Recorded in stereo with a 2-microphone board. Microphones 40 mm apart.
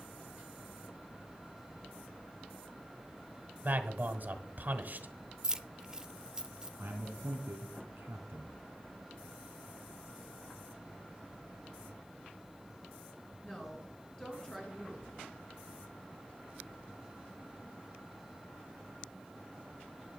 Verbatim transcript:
Vagabonds are punished. I am appointed captain. No, don't try to move.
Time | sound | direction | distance
3.6 | a man speaking | 45° right (ahead or behind) | 1.3 m
5.4 | keys jangling | 15° right (ahead or behind) | 0.6 m
6.8 | a man speaking | 65° right (ahead or behind) | 3 m
13.4 | a woman speaking | 20° left (ahead or behind) | 3.5 m